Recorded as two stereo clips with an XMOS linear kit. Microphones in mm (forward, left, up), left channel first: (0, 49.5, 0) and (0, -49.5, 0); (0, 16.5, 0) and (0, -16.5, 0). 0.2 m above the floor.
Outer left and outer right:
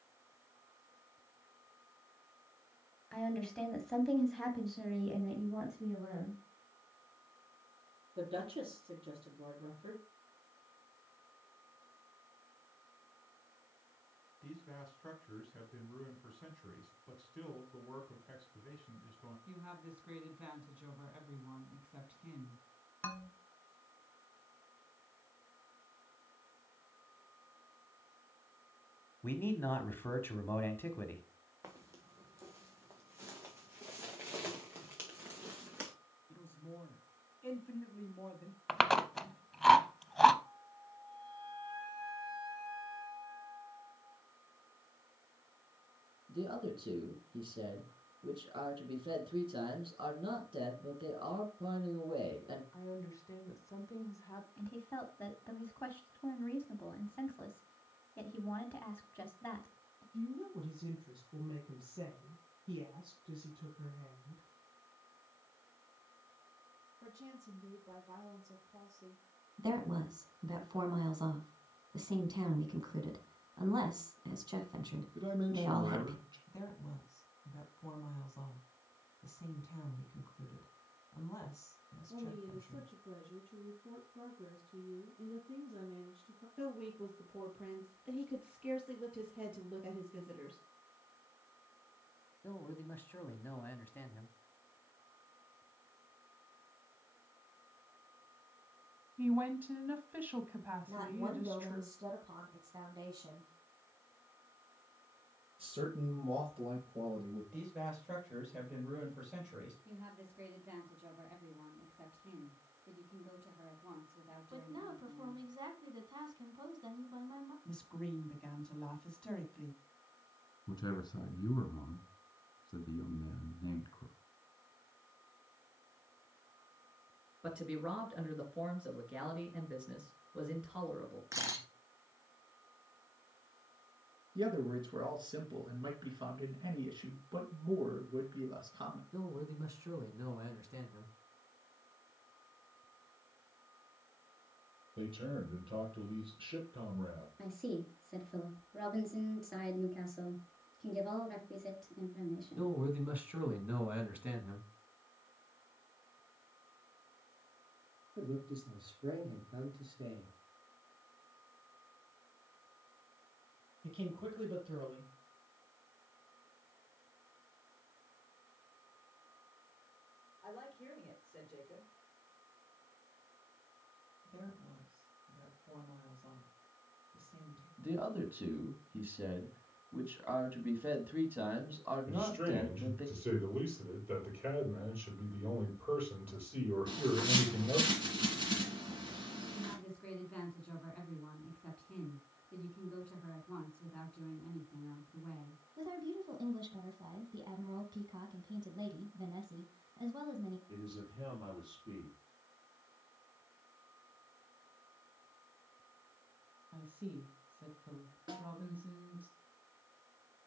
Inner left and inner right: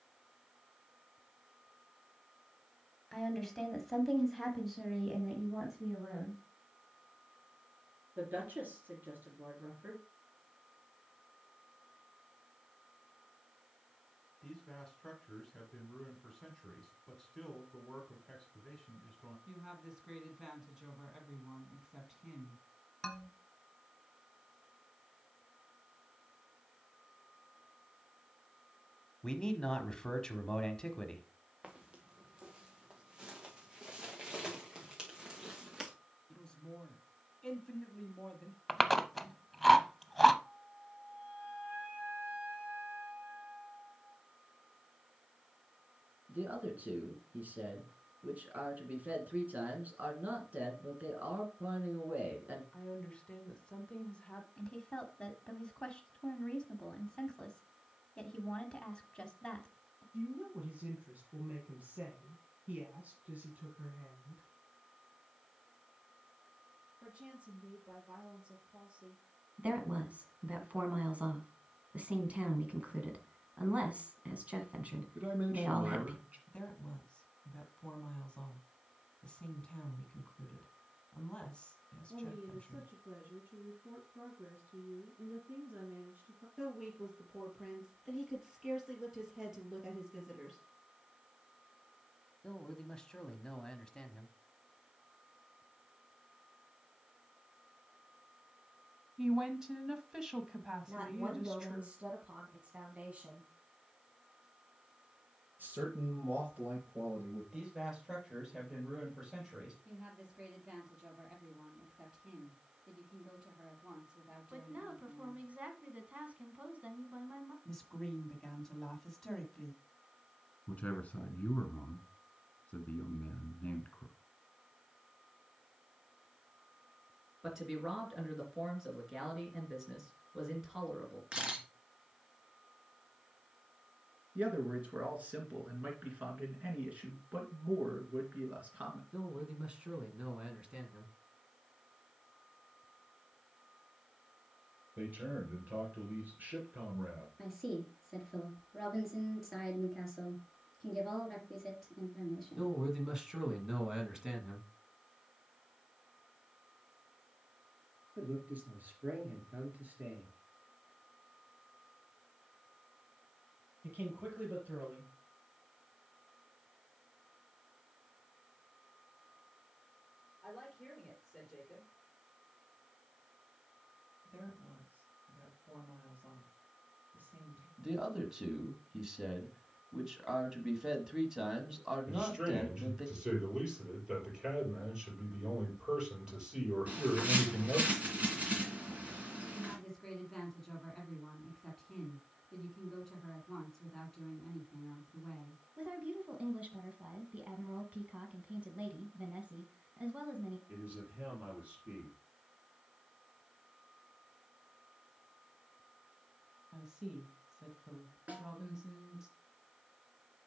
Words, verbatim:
I understand that something has happened, Cherie, and that you want to be alone. The Duchess, suggested Lord Rufford. These vast structures have been ruined for centuries, but still the work of excavation is going. You have this great advantage over everyone except him. We need not refer to remote antiquity. It was more, infinitely more than... The other two, he said, which are to be fed three times, are not dead, but they are pining away, and... I understand that something has happened. And he felt that, though his questions were unreasonable and senseless, yet he wanted to ask just that. Do you know what his interest will make him say? He asked as he took her hand. Perchance indeed by violence of palsy. There it was, about four miles off. The same town, we concluded. Unless, as Jeff ventured, they all had... There it was, about four miles off. The same town, we concluded. Unless, as Jeff ventured... It is such a pleasure to report progress to you in the things I managed to find. So weak was the poor prince that he could scarcely lift his head to look at his visitors. Still, Ruby must surely know I understand him. He went in an official capacity, Not one it is building true. Stood upon its foundation. Certain moth-like quality with these vast structures have been ruined for centuries. You have this great advantage over everyone except him, that you can go to her at once without doing anything. But now perform exactly the task imposed on you by my mother. Miss Green began to laugh hysterically. Whichever side you were on, said the young man named Crook. But to be robbed under the forms of legality and business was intolerable. The other words were all simple and might be found in any issue, but more would be less common. Still, Worthy must surely know I understand him. They turned and talked to Lee's ship comrade. I see, said Philip. Robinson Side Newcastle can give all requisite information. Still, Worthy must surely know I understand him. It looked as though spring had come to stay. It came quickly but thoroughly. I like hearing it, said Jacob. There it was, about four miles off. The same. The other two, he said, which are to be fed three times, are it's not strange, dead, they... to say the least of it, that the cabman should be the only person to see or hear anything else. You have this great advantage over everyone except him, that you can go to her at once without doing anything out of the way. With our beautiful English butterflies, the Admiral, Peacock, and Painted Lady, Vanessa, as well as many... It is of him I would speak. I see, said Philip. Robinson's...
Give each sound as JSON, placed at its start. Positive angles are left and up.
{"t": 3.1, "sound": "a woman speaking", "side_deg": 10, "distance_m": 1.5}
{"t": 8.2, "sound": "a woman speaking", "side_deg": -70, "distance_m": 3.5}
{"t": 14.4, "sound": "a man speaking", "side_deg": 5, "distance_m": 1.4}
{"t": 19.5, "sound": "a woman speaking", "side_deg": -10, "distance_m": 2.0}
{"t": 23.0, "sound": "a man speaking", "side_deg": 20, "distance_m": 1.2}
{"t": 29.2, "sound": "a man speaking", "side_deg": 20, "distance_m": 1.0}
{"t": 31.6, "sound": "footsteps", "side_deg": -30, "distance_m": 1.9}
{"t": 36.3, "sound": "a man speaking", "side_deg": 20, "distance_m": 1.0}
{"t": 38.7, "sound": "chewing", "side_deg": 5, "distance_m": 0.5}
{"t": 40.4, "sound": "a flute", "side_deg": -50, "distance_m": 3.0}
{"t": 46.3, "sound": "a man speaking", "side_deg": -55, "distance_m": 2.0}
{"t": 52.7, "sound": "a woman speaking", "side_deg": 35, "distance_m": 1.3}
{"t": 54.6, "sound": "a woman speaking", "side_deg": 20, "distance_m": 1.0}
{"t": 60.1, "sound": "a woman speaking", "side_deg": -50, "distance_m": 1.7}
{"t": 67.0, "sound": "a woman speaking", "side_deg": -30, "distance_m": 4.0}
{"t": 69.6, "sound": "a woman speaking", "side_deg": -45, "distance_m": 1.6}
{"t": 75.2, "sound": "a man speaking", "side_deg": -50, "distance_m": 2.0}
{"t": 76.5, "sound": "a woman speaking", "side_deg": 30, "distance_m": 2.0}
{"t": 82.1, "sound": "a woman speaking", "side_deg": -55, "distance_m": 3.0}
{"t": 86.6, "sound": "a woman speaking", "side_deg": -10, "distance_m": 4.0}
{"t": 92.4, "sound": "a man speaking", "side_deg": 20, "distance_m": 1.0}
{"t": 99.2, "sound": "a woman speaking", "side_deg": -20, "distance_m": 1.2}
{"t": 100.9, "sound": "a woman speaking", "side_deg": -40, "distance_m": 1.4}
{"t": 105.6, "sound": "a man speaking", "side_deg": -60, "distance_m": 3.5}
{"t": 107.5, "sound": "a man speaking", "side_deg": -5, "distance_m": 4.5}
{"t": 109.8, "sound": "a woman speaking", "side_deg": -20, "distance_m": 4.5}
{"t": 114.5, "sound": "a woman speaking", "side_deg": -45, "distance_m": 1.5}
{"t": 117.7, "sound": "a woman speaking", "side_deg": 10, "distance_m": 1.6}
{"t": 120.7, "sound": "a man speaking", "side_deg": 45, "distance_m": 1.6}
{"t": 127.4, "sound": "a man speaking", "side_deg": -10, "distance_m": 3.0}
{"t": 131.3, "sound": "a camera shutter", "side_deg": -35, "distance_m": 1.7}
{"t": 134.3, "sound": "a man speaking", "side_deg": -50, "distance_m": 3.0}
{"t": 139.1, "sound": "a man speaking", "side_deg": -30, "distance_m": 1.9}
{"t": 145.0, "sound": "a man speaking", "side_deg": -60, "distance_m": 3.5}
{"t": 147.4, "sound": "a woman speaking", "side_deg": 0, "distance_m": 4.0}
{"t": 152.6, "sound": "a man speaking", "side_deg": -15, "distance_m": 1.9}
{"t": 158.2, "sound": "a man speaking", "side_deg": -55, "distance_m": 3.0}
{"t": 163.8, "sound": "a man speaking", "side_deg": -65, "distance_m": 4.5}
{"t": 170.4, "sound": "a woman speaking", "side_deg": 10, "distance_m": 4.0}
{"t": 174.2, "sound": "a woman speaking", "side_deg": -65, "distance_m": 4.0}
{"t": 177.8, "sound": "a man speaking", "side_deg": -20, "distance_m": 1.4}
{"t": 182.1, "sound": "a man speaking", "side_deg": -20, "distance_m": 5.0}
{"t": 186.9, "sound": "a bird", "side_deg": -50, "distance_m": 2.5}
{"t": 189.5, "sound": "a woman speaking", "side_deg": 15, "distance_m": 1.9}
{"t": 195.8, "sound": "a woman speaking", "side_deg": -45, "distance_m": 1.8}
{"t": 200.7, "sound": "a man speaking", "side_deg": -45, "distance_m": 3.5}
{"t": 206.7, "sound": "a woman speaking", "side_deg": -15, "distance_m": 1.4}
{"t": 208.3, "sound": "a snare drum", "side_deg": -50, "distance_m": 2.5}